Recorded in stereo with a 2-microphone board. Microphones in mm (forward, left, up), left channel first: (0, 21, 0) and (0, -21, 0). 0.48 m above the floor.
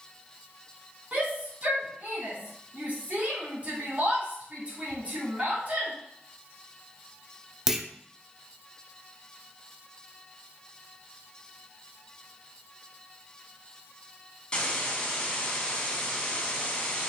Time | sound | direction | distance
1.1 | a shout | 40° right (ahead or behind) | 4 m
7.7 | a clunk | 10° right (ahead or behind) | 0.6 m
14.5 | a hiss | 20° left (ahead or behind) | 2.0 m